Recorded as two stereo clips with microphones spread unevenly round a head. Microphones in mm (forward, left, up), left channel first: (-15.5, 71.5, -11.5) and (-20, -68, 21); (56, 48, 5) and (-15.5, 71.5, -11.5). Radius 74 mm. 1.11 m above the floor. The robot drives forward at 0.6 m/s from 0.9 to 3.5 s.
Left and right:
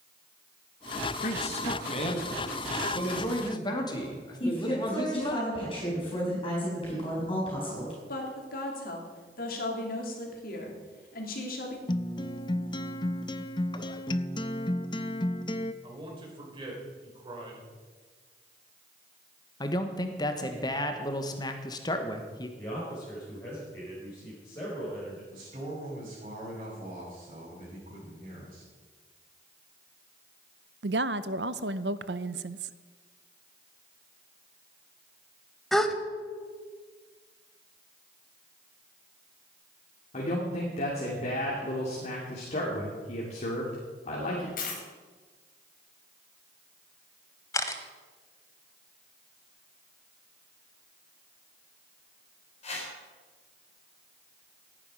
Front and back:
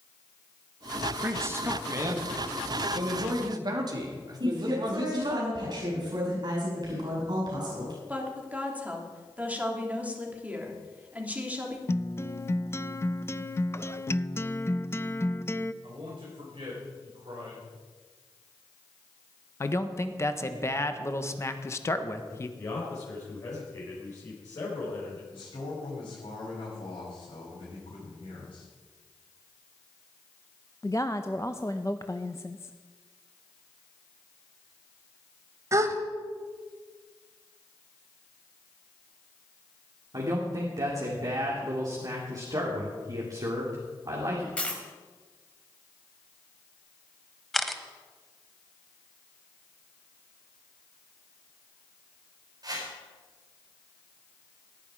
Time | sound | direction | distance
1.2 | a man speaking | 110° left | 1.5 m
4.4 | a woman speaking | 145° left | 6.5 m
8.1 | a woman speaking | 95° left | 3 m
11.9 | a guitar | 20° left | 0.5 m
15.8 | a man speaking | 145° right | 5 m
19.6 | a man speaking | 35° left | 1.3 m
22.6 | a man speaking | 20° left | 5 m
25.3 | a man speaking | 40° right | 6 m
30.8 | a woman speaking | 90° right | 0.6 m
35.7 | a gasp | 165° right | 1.0 m
40.1 | a man speaking | 130° left | 3 m
44.6 | a dropped coin | 50° left | 2.5 m
47.5 | a camera shutter | 20° left | 0.9 m
52.6 | a whoosh | 135° left | 5 m